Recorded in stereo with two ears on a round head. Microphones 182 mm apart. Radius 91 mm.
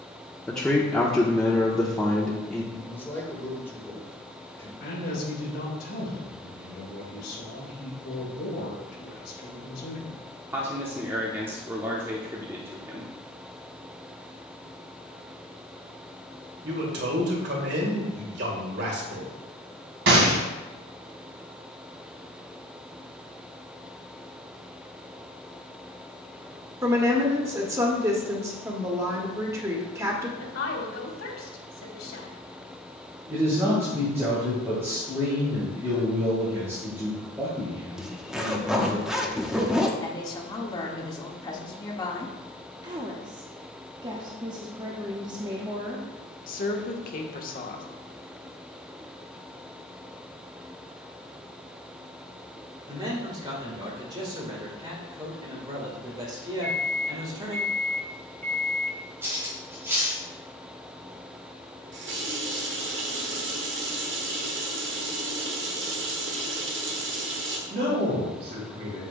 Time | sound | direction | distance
0.5 | a man speaking | 5° left (ahead or behind) | 0.8 m
2.7 | a man speaking | 10° left (ahead or behind) | 1.6 m
4.8 | a man speaking | 50° left (ahead or behind) | 3.5 m
10.5 | a man speaking | 10° right (ahead or behind) | 0.9 m
16.6 | a man speaking | 60° right (ahead or behind) | 1.9 m
20.1 | a gunshot | 70° right (ahead or behind) | 1.6 m
26.8 | a woman speaking | 15° right (ahead or behind) | 1.4 m
30.4 | a woman speaking | 75° left (ahead or behind) | 2.5 m
33.3 | a man speaking | 15° right (ahead or behind) | 3 m
38.0 | a zipper | 5° right (ahead or behind) | 0.8 m
40.0 | a woman speaking | 20° left (ahead or behind) | 1.3 m
42.8 | a woman speaking | 20° right (ahead or behind) | 0.8 m
46.5 | a woman speaking | 45° left (ahead or behind) | 1.1 m
52.9 | a man speaking | 25° right (ahead or behind) | 2.5 m
56.6 | a microwave | 40° right (ahead or behind) | 0.8 m
59.2 | cutlery clinking | 15° right (ahead or behind) | 3 m
61.9 | a running tap | 65° right (ahead or behind) | 1.4 m
67.7 | a man speaking | 60° right (ahead or behind) | 3 m